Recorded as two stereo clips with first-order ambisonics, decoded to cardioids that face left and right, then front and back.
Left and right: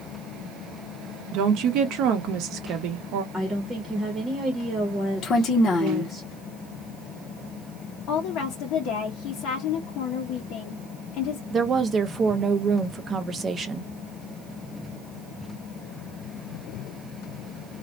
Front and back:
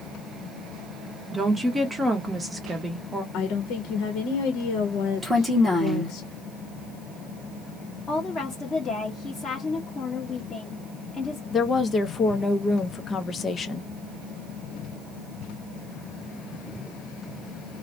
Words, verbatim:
Don't you get drunk, Missus Kebby. Or I don't think you have any idea what... Twenty-nine. Was. All the rest of the day, he sat in a corner weeping, and his... There was, therefore, no room for conversation.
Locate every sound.
1.3 s a woman speaking: 100° right, 0.7 m
3.3 s a woman speaking: 15° right, 0.8 m
5.2 s a woman speaking: 105° left, 0.7 m
8.1 s a woman speaking: 65° left, 0.9 m
11.5 s a woman speaking: 45° right, 0.5 m